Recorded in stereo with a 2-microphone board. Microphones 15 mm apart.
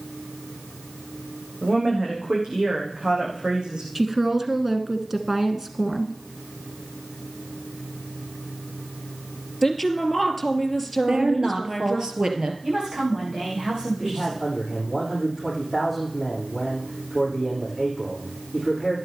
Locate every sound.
1.6 s a woman speaking: 75° right (ahead or behind), 6.5 m
4.0 s a woman speaking: 20° right (ahead or behind), 1.2 m
9.6 s a woman speaking: centre (ahead or behind), 2 m
11.1 s a woman speaking: 60° right (ahead or behind), 2.5 m
12.6 s a woman speaking: 50° right (ahead or behind), 9 m
14.0 s a man speaking: 10° right (ahead or behind), 7 m